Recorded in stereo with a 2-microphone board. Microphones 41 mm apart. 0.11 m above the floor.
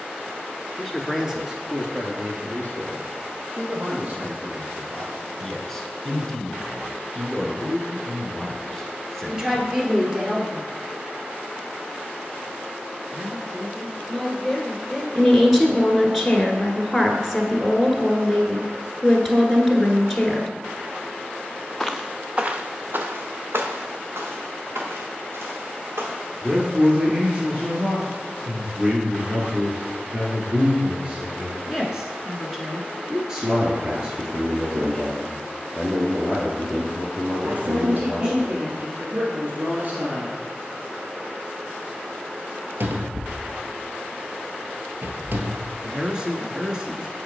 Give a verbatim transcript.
Mister Francis, who is presently introduced to us, who the harness center is about. Yes, indeed. You are rude and wise. You tried feebly to help him. No, very, very. In the ancient walnut chair by the harp sat the old, old lady who had told them to bring a chair. Therefore the angels are not in great number than the movements of them. Yes, Uncle Jim. Smile passed between the mother and daughter, and then the latter began to look them over. I thought he said anything at me, the curtain was drawn aside. Heresy, heresy.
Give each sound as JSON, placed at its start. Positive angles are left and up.
{"t": 0.8, "sound": "a man speaking", "side_deg": 5, "distance_m": 1.1}
{"t": 5.4, "sound": "a man speaking", "side_deg": 10, "distance_m": 1.1}
{"t": 9.3, "sound": "a woman speaking", "side_deg": -15, "distance_m": 1.7}
{"t": 13.1, "sound": "a man speaking", "side_deg": 5, "distance_m": 1.4}
{"t": 15.2, "sound": "a woman speaking", "side_deg": 0, "distance_m": 1.4}
{"t": 21.8, "sound": "footsteps", "side_deg": 5, "distance_m": 0.7}
{"t": 26.4, "sound": "a man speaking", "side_deg": -20, "distance_m": 2.5}
{"t": 31.7, "sound": "a woman speaking", "side_deg": -10, "distance_m": 1.1}
{"t": 33.3, "sound": "a man speaking", "side_deg": -20, "distance_m": 1.7}
{"t": 37.5, "sound": "a woman speaking", "side_deg": -40, "distance_m": 2.5}
{"t": 39.0, "sound": "a man speaking", "side_deg": -40, "distance_m": 1.6}
{"t": 42.8, "sound": "a cupboard door", "side_deg": -60, "distance_m": 0.9}
{"t": 45.8, "sound": "a man speaking", "side_deg": -20, "distance_m": 1.1}